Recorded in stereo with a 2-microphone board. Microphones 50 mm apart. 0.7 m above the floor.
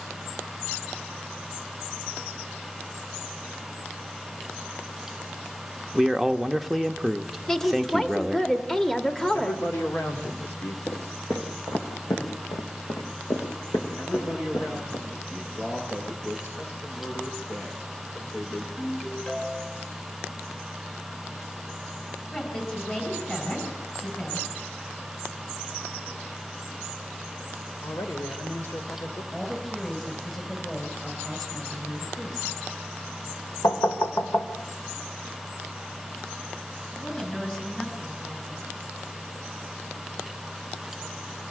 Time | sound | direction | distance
5.9 | a man speaking | centre (ahead or behind) | 0.8 m
7.5 | a woman speaking | 10° left (ahead or behind) | 1.3 m
9.3 | a man speaking | 50° left (ahead or behind) | 2 m
10.9 | footsteps | 40° left (ahead or behind) | 4.5 m
14.0 | a man speaking | 60° left (ahead or behind) | 9.5 m
18.8 | a ringtone | 20° left (ahead or behind) | 6 m
22.3 | a woman speaking | 25° left (ahead or behind) | 6.5 m
27.8 | a man speaking | 55° left (ahead or behind) | 2.5 m
29.3 | a woman speaking | 10° left (ahead or behind) | 4.5 m
33.6 | knocking | 80° left | 1.5 m
36.9 | a woman speaking | 25° left (ahead or behind) | 7 m